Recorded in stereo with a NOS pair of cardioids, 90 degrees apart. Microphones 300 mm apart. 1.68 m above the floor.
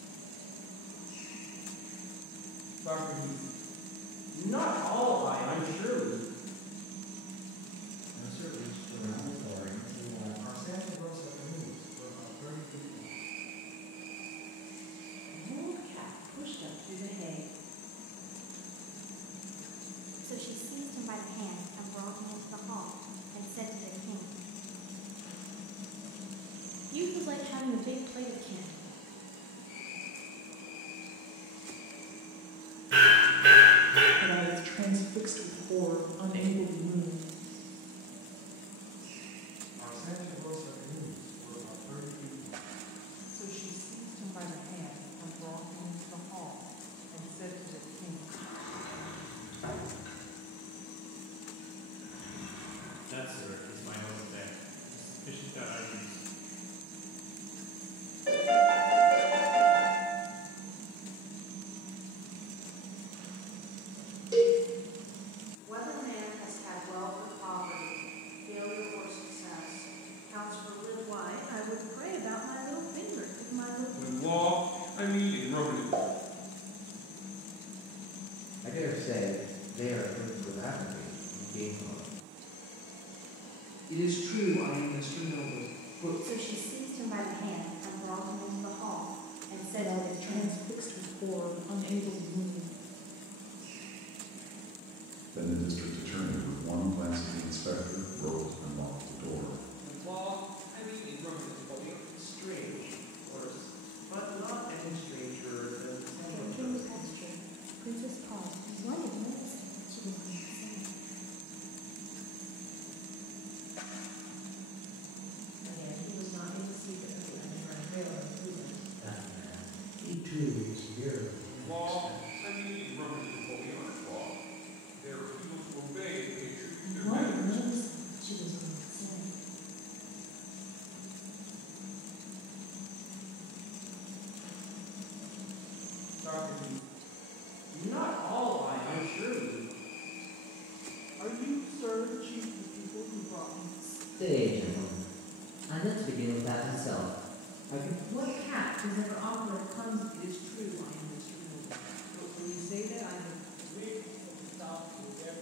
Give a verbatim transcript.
Socrates, not all of I, I'm surely. I'm certainly sure. I'm sorry. Our sample grows like a moose for about thirty feet long. The old cat pushed up through the hay. So she seized him by the hand and brought him into the hall and said to the king, "Youth was like having a big plate of candy. But I was transfixed with horror, unable to move." Our Santa Rosa news were about thirty feet long. So she seized him by the hand and brought him into the hall and said to the king, "That, sir, is my own affair. Sufficient that I use." Whether man has had wealth or poverty, failure or success, counts for little. Why, I would pray about my little finger if my little finger. Law, I mean, in Roman. I dare say they are things with apathy and game on. It is true, I am Mister Milburn. So she seized him by the hand and brought him into the hall and said, "I was transfixed with horror, unable to move." Then the district attorney, with one glance at the inspector, rose and locked the door. Law, I mean, in Roman, strange, of course, but not any stranger than the same. The king was extra. Princess paused and wanted to notice she was going to say. Again, he was not able to see the real movement. He too is here. Law, I mean, in Roman, Napoleonic law. There are people to obey and pay tribute to their masters. She was going to say. Socrates, not all I, I'm surely. Are you, sir, the chief of the people who brought me? Stay, gentlemen. I'm not to begin with that myself. I can. What cat has ever offered a comes? It is true, I am Mister Milburn. But when you say that, I have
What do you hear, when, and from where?
2.9 s a man speaking: 70° left, 0.7 m
8.1 s a man speaking: 35° left, 1.1 m
10.4 s a man speaking: 55° left, 1.7 m
15.3 s a woman speaking: 25° right, 0.7 m
20.2 s a woman speaking: 55° right, 0.5 m
26.9 s a woman speaking: 40° right, 0.6 m
32.9 s hammering: 40° right, 0.8 m
34.2 s a woman speaking: 50° right, 0.6 m
39.8 s a man speaking: 10° right, 1.6 m
43.3 s a woman speaking: 5° left, 0.6 m
48.3 s a sliding door: 45° left, 1.0 m
53.1 s a man speaking: 25° left, 0.6 m
58.3 s a piano: 5° right, 1.6 m
64.3 s a cowbell: 15° right, 0.7 m
65.7 s a woman speaking: 5° right, 1.3 m
71.1 s a woman speaking: 55° right, 0.6 m
74.0 s a man speaking: 40° left, 0.7 m
75.9 s a pop: 25° right, 0.8 m
78.6 s a man speaking: 25° left, 0.6 m
83.9 s a woman speaking: 15° left, 1.1 m
86.2 s a woman speaking: 35° right, 0.9 m
89.8 s a woman speaking: 15° left, 0.7 m
95.3 s a man speaking: 30° right, 1.0 m
99.8 s a man speaking: 10° right, 0.7 m
102.1 s a woman speaking: 55° left, 0.9 m
106.2 s a woman speaking: 10° right, 0.5 m
108.7 s a woman speaking: 45° left, 0.6 m
115.6 s a woman speaking: 70° left, 1.2 m
119.0 s a man speaking: 10° right, 1.1 m
121.4 s a man speaking: 5° right, 1.3 m
126.8 s a woman speaking: 65° left, 1.1 m
136.2 s a man speaking: 5° right, 0.9 m
141.2 s a woman speaking: 25° left, 0.8 m
143.8 s a man speaking: 25° left, 0.7 m
148.1 s a woman speaking: 55° left, 1.7 m
150.1 s a woman speaking: 25° left, 0.7 m
153.6 s a man speaking: 10° right, 0.7 m